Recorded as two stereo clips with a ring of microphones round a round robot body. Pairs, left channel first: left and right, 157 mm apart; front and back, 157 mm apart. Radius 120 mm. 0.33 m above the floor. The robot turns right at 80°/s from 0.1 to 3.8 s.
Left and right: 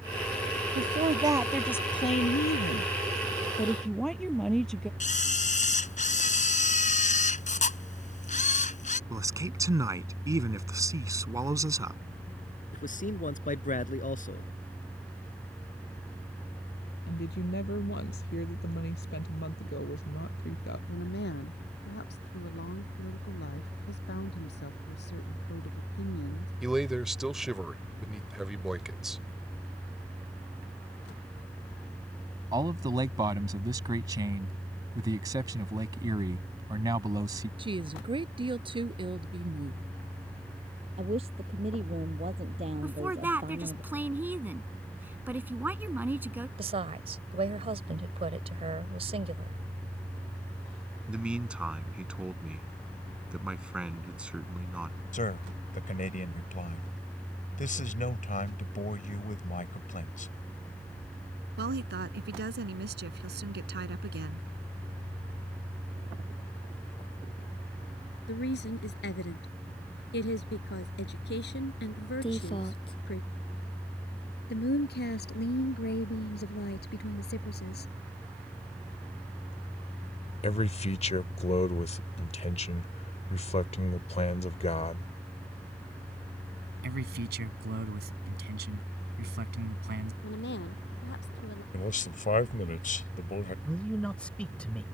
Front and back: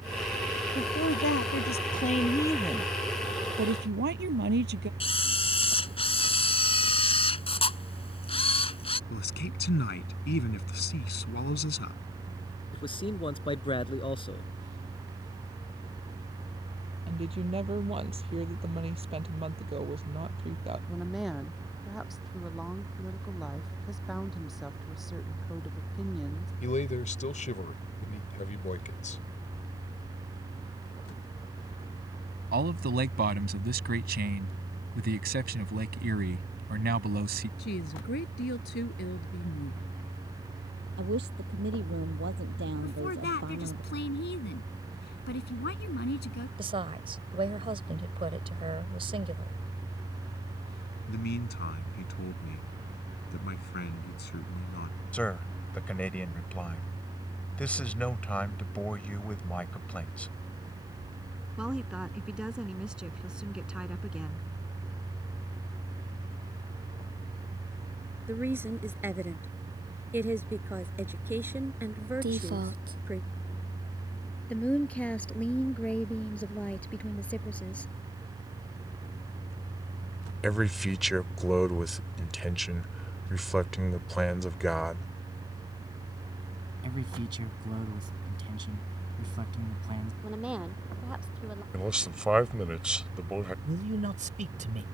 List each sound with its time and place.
0.8 s a woman speaking: 65° right; by 4.9 s straight behind
5.0 s a camera shutter: 50° left
9.1 s a man speaking: 20° right
12.7 s a man speaking: 55° left
17.1 s a woman speaking: 130° left
20.9 s a woman speaking: 90° left
26.6 s a man speaking: 5° right
32.5 s a man speaking: 160° right
37.6 s a woman speaking: 30° right
41.0 s a woman speaking: 155° right
42.8 s a woman speaking: 10° right
46.6 s a woman speaking: 130° right
51.1 s a man speaking: 5° right
55.1 s a man speaking: 80° left
61.6 s a woman speaking: 95° right
68.3 s a woman speaking: 105° left
72.2 s a woman speaking: 160° left
74.5 s a woman speaking: 80° left
80.4 s a man speaking: 90° left
86.8 s a man speaking: 115° right
90.2 s a woman speaking: 95° left
91.7 s a man speaking: 95° left
93.7 s a man speaking: 170° left